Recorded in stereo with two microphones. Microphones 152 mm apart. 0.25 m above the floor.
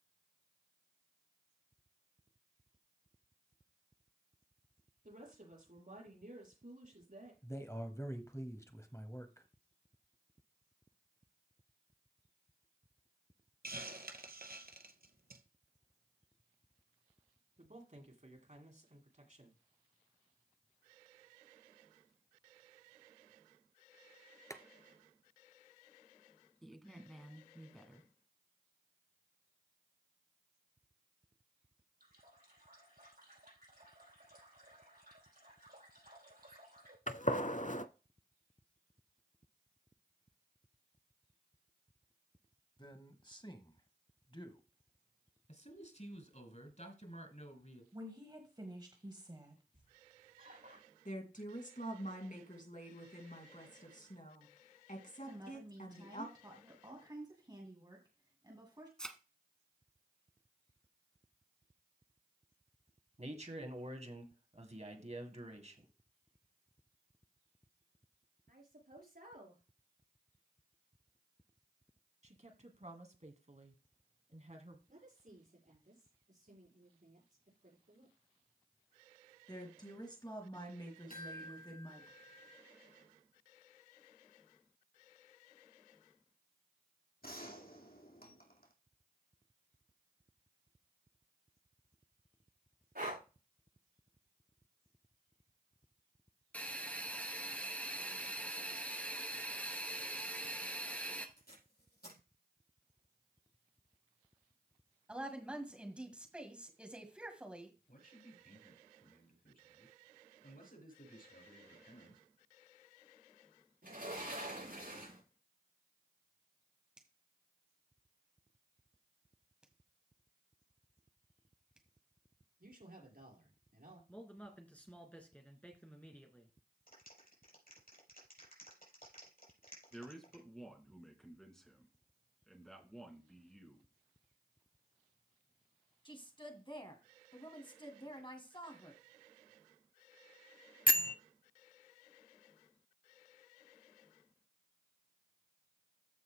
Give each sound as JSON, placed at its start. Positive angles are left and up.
{"t": 5.0, "sound": "a woman speaking", "side_deg": -65, "distance_m": 6.0}
{"t": 7.4, "sound": "a man speaking", "side_deg": 20, "distance_m": 1.1}
{"t": 13.6, "sound": "a hiss", "side_deg": -85, "distance_m": 1.3}
{"t": 17.6, "sound": "a man speaking", "side_deg": -55, "distance_m": 2.5}
{"t": 24.5, "sound": "boiling", "side_deg": 20, "distance_m": 0.8}
{"t": 26.6, "sound": "a woman speaking", "side_deg": 0, "distance_m": 1.9}
{"t": 32.0, "sound": "a running tap", "side_deg": -75, "distance_m": 6.0}
{"t": 37.1, "sound": "a gunshot", "side_deg": 55, "distance_m": 0.6}
{"t": 42.8, "sound": "a man speaking", "side_deg": 30, "distance_m": 1.2}
{"t": 45.5, "sound": "a man speaking", "side_deg": 50, "distance_m": 2.5}
{"t": 47.9, "sound": "a woman speaking", "side_deg": -30, "distance_m": 1.5}
{"t": 49.7, "sound": "a squeak", "side_deg": -70, "distance_m": 8.0}
{"t": 51.0, "sound": "a woman speaking", "side_deg": 60, "distance_m": 2.5}
{"t": 55.3, "sound": "a woman speaking", "side_deg": -25, "distance_m": 2.0}
{"t": 59.0, "sound": "a thud", "side_deg": 5, "distance_m": 1.2}
{"t": 63.2, "sound": "a man speaking", "side_deg": -45, "distance_m": 1.9}
{"t": 68.5, "sound": "a woman speaking", "side_deg": -75, "distance_m": 4.0}
{"t": 72.2, "sound": "a woman speaking", "side_deg": -50, "distance_m": 1.9}
{"t": 74.9, "sound": "a woman speaking", "side_deg": -60, "distance_m": 6.0}
{"t": 79.5, "sound": "a woman speaking", "side_deg": 30, "distance_m": 3.5}
{"t": 81.1, "sound": "a chime", "side_deg": 70, "distance_m": 4.5}
{"t": 87.2, "sound": "a gunshot", "side_deg": 75, "distance_m": 3.0}
{"t": 93.0, "sound": "breathing", "side_deg": -80, "distance_m": 6.5}
{"t": 96.5, "sound": "a hiss", "side_deg": 10, "distance_m": 1.4}
{"t": 101.4, "sound": "tape being pulled", "side_deg": 80, "distance_m": 5.0}
{"t": 105.1, "sound": "a woman speaking", "side_deg": -5, "distance_m": 1.9}
{"t": 107.9, "sound": "a man speaking", "side_deg": 70, "distance_m": 6.0}
{"t": 113.8, "sound": "a sliding door", "side_deg": -70, "distance_m": 6.5}
{"t": 117.0, "sound": "a finger snap", "side_deg": -5, "distance_m": 1.7}
{"t": 122.6, "sound": "a man speaking", "side_deg": -75, "distance_m": 4.5}
{"t": 124.1, "sound": "a man speaking", "side_deg": 10, "distance_m": 2.5}
{"t": 126.9, "sound": "a clap", "side_deg": 75, "distance_m": 4.5}
{"t": 129.9, "sound": "a man speaking", "side_deg": 5, "distance_m": 2.5}
{"t": 136.1, "sound": "a woman speaking", "side_deg": 35, "distance_m": 2.0}
{"t": 140.9, "sound": "a bell", "side_deg": 65, "distance_m": 0.5}